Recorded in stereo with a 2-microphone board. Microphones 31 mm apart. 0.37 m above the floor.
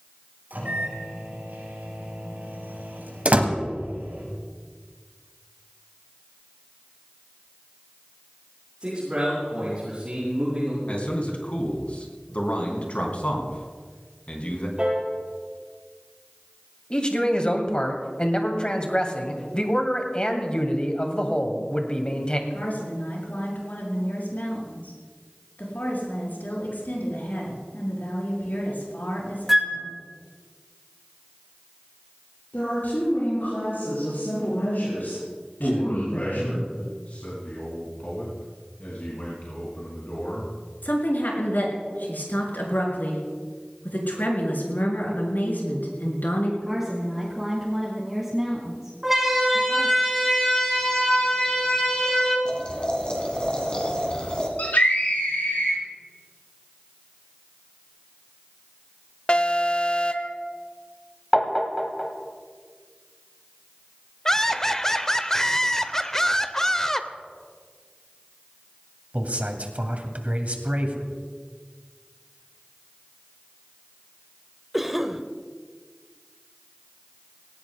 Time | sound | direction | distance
0.5 | a microwave | 80° right | 7 m
3.2 | a door slam | 50° right (ahead or behind) | 1.9 m
8.8 | a man speaking | 30° right (ahead or behind) | 6 m
10.9 | a man speaking | 45° left (ahead or behind) | 3.5 m
14.8 | a piano | 30° right (ahead or behind) | 5 m
16.9 | a man speaking | 30° left (ahead or behind) | 2 m
22.5 | a woman speaking | 75° left (ahead or behind) | 6.5 m
29.5 | a flute | 5° right (ahead or behind) | 1.7 m
32.5 | a woman speaking | 75° left (ahead or behind) | 8 m
35.6 | a man speaking | 50° left (ahead or behind) | 4.5 m
40.8 | a woman speaking | 80° left | 5 m
46.6 | a woman speaking | 10° right (ahead or behind) | 3 m
49.0 | a siren | 10° right (ahead or behind) | 4.5 m
52.5 | boiling | 30° left (ahead or behind) | 2.5 m
54.6 | a scream | 75° left (ahead or behind) | 5.5 m
59.3 | an alarm | 35° left (ahead or behind) | 0.9 m
61.3 | tapping | 5° left (ahead or behind) | 1.7 m
64.2 | laughter | 15° left (ahead or behind) | 0.9 m
69.1 | a man speaking | 50° right (ahead or behind) | 2 m
74.7 | a cough | 5° right (ahead or behind) | 1.1 m